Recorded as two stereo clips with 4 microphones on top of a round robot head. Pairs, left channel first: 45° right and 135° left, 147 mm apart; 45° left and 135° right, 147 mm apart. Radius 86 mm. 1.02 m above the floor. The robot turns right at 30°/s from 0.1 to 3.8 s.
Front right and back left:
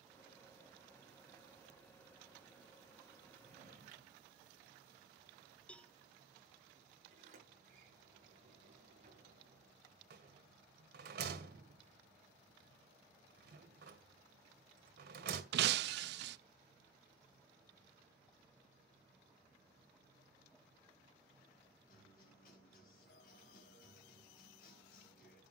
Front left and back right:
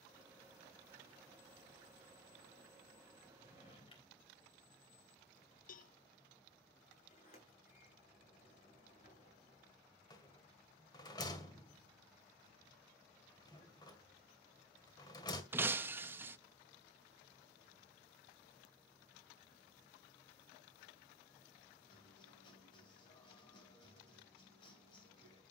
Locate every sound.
3.4 s a drawer: 90° left, 3.5 m; by 5.6 s 100° left, 3.5 m
5.7 s a cowbell: 35° left, 0.6 m
7.1 s a sliding door: 90° left, 8.5 m
10.1 s a rattle: 110° left, 2 m
15.5 s breaking glass: 150° left, 0.6 m
21.9 s a guitar: 15° right, 4.5 m